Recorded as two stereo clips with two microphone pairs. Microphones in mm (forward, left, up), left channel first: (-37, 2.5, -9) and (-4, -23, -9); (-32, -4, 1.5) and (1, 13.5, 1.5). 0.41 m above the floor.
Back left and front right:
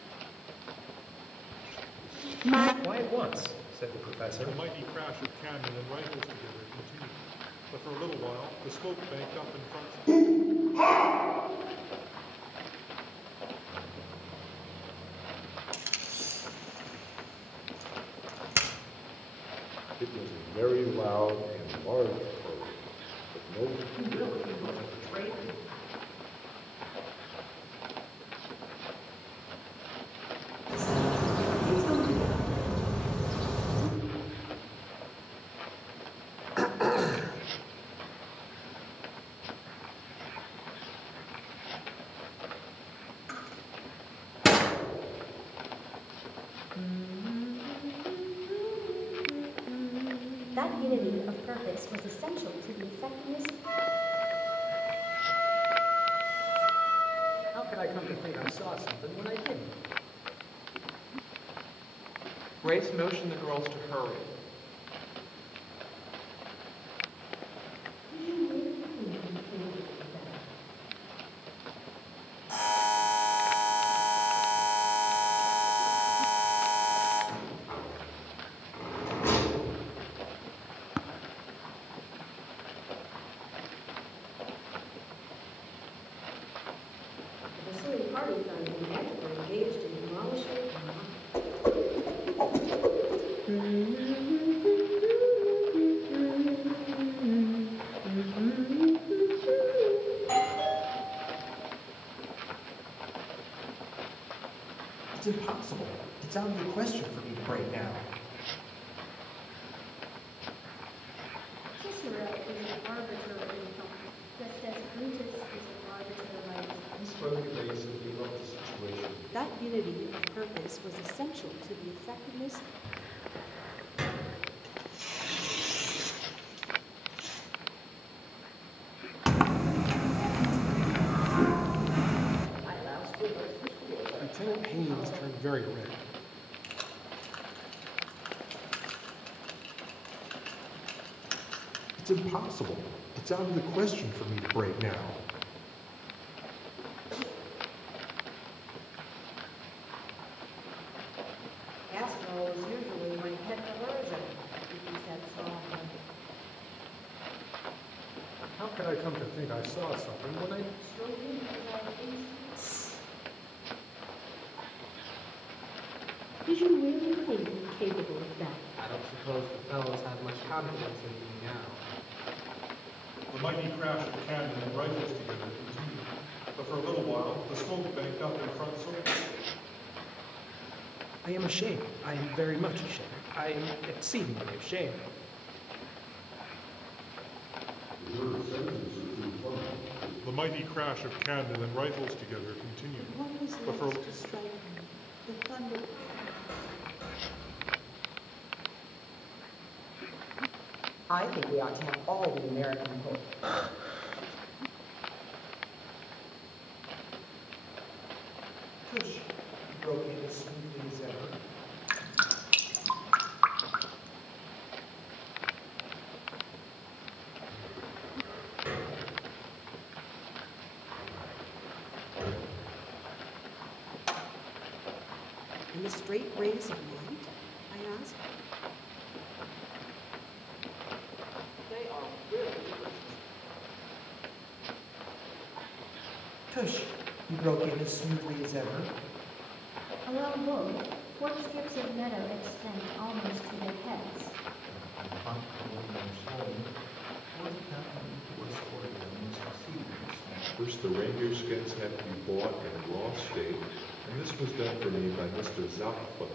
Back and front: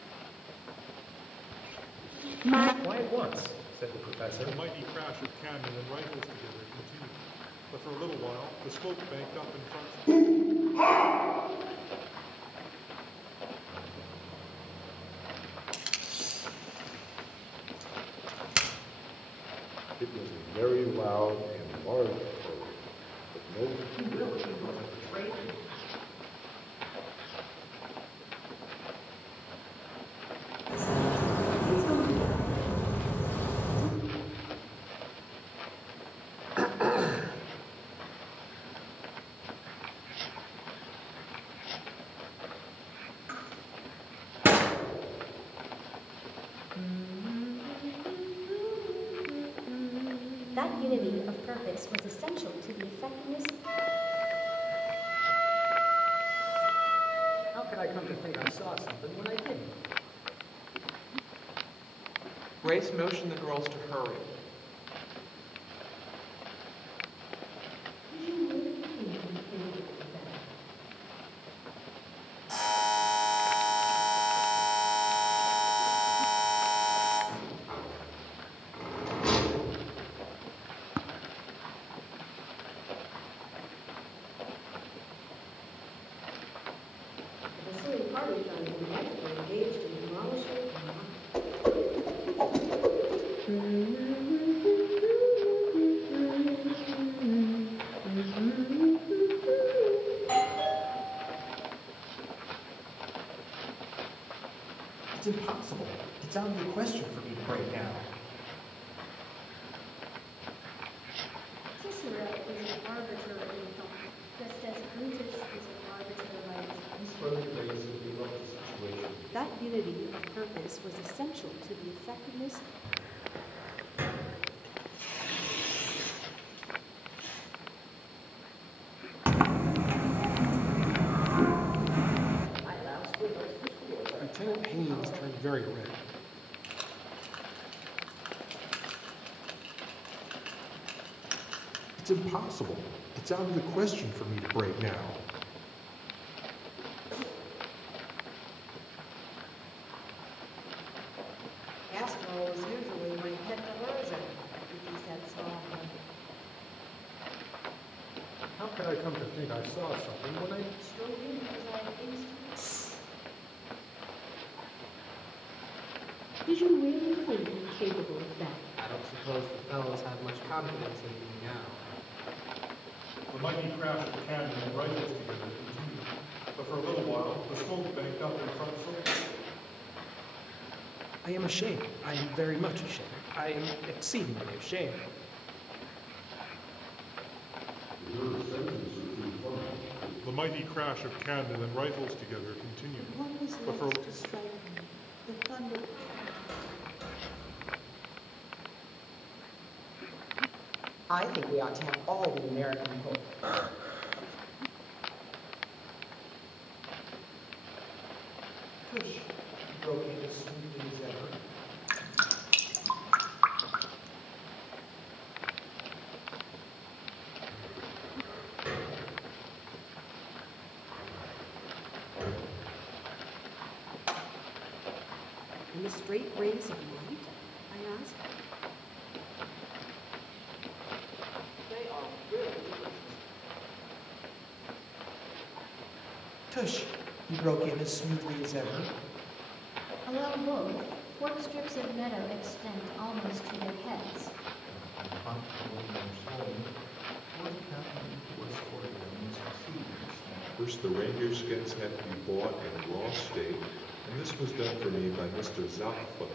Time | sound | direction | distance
1.5 | a cupboard door | 15° left | 0.6 m
2.8 | a man speaking | 20° left | 1.5 m
4.5 | a man speaking | 10° right | 0.8 m
10.1 | a shout | 160° right | 1.3 m
13.7 | a microwave | 65° right | 1.3 m
15.7 | tape being pulled | 40° right | 1.4 m
20.0 | a man speaking | 175° right | 1.2 m
24.0 | a woman speaking | straight behind | 4 m
30.7 | a bird | 150° right | 4 m
36.6 | throat clearing | 45° left | 0.7 m
43.3 | crushing | 55° left | 2.5 m
46.8 | singing | 100° left | 0.9 m
50.6 | a woman speaking | 40° right | 1.7 m
53.6 | a flute | 140° left | 3.5 m
57.5 | a man speaking | 170° right | 1.5 m
62.6 | a woman speaking | 110° left | 1.3 m
68.1 | a woman speaking | 135° left | 3.5 m
72.5 | a buzzer | 125° left | 4 m
77.3 | a rattle | 140° left | 3.5 m
81.0 | tapping | 40° left | 0.6 m
87.6 | a woman speaking | 35° left | 4 m
91.3 | a whoosh | 135° left | 1.3 m
93.5 | singing | 140° right | 2 m
100.2 | a doorbell | 155° left | 5.5 m
105.2 | a man speaking | 80° left | 2.0 m
111.8 | a woman speaking | 15° left | 3 m
117.0 | a man speaking | 45° left | 4 m
119.3 | a woman speaking | 70° left | 0.9 m
122.8 | a cupboard door | 40° left | 1.2 m
124.6 | tearing paper | 120° right | 2.5 m
129.3 | a sliding door | 50° left | 0.9 m
132.6 | a man speaking | 5° left | 1.7 m
134.2 | a man speaking | 175° right | 0.9 m
136.6 | keys jangling | 85° left | 1.4 m
142.0 | a man speaking | 115° left | 0.8 m
147.1 | a snare drum | 40° left | 4.5 m
151.9 | a woman speaking | 80° right | 2 m
158.6 | a man speaking | 160° right | 1.0 m
160.8 | a woman speaking | 105° left | 3 m
162.6 | breathing | 115° left | 5.5 m
166.5 | a woman speaking | 165° left | 1.0 m
168.8 | a man speaking | 50° right | 1.3 m
173.3 | a man speaking | 150° right | 4 m
179.1 | a gunshot | 105° left | 5.5 m
181.2 | a man speaking | 45° right | 0.8 m
188.0 | a man speaking | 135° left | 5.5 m
190.2 | a man speaking | 175° right | 0.9 m
193.0 | a woman speaking | 175° left | 1.3 m
195.9 | a squeak | 115° left | 5.5 m
201.1 | a woman speaking | 135° left | 1.3 m
203.4 | breathing | 35° left | 0.8 m
208.9 | a man speaking | 160° left | 4 m
211.9 | dripping | 5° left | 0.8 m
217.5 | a cupboard door | 10° right | 1.9 m
224.1 | a clap | 65° left | 1.7 m
225.7 | a woman speaking | 55° left | 0.9 m
231.7 | a woman speaking | 75° left | 1.5 m
236.5 | a man speaking | 65° right | 2.0 m
240.1 | a woman speaking | 65° right | 3.5 m
244.7 | a man speaking | 100° right | 3 m
250.6 | a man speaking | 55° right | 1.3 m